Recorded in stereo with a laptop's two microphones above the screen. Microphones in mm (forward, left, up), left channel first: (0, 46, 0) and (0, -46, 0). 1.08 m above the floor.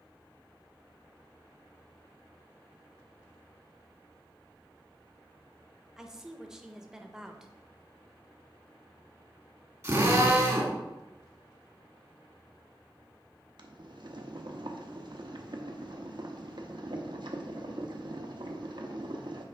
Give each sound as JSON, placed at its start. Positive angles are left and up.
{"t": 6.0, "sound": "a woman speaking", "side_deg": -5, "distance_m": 0.6}
{"t": 9.8, "sound": "a drill", "side_deg": -35, "distance_m": 1.4}
{"t": 13.6, "sound": "boiling", "side_deg": -60, "distance_m": 0.8}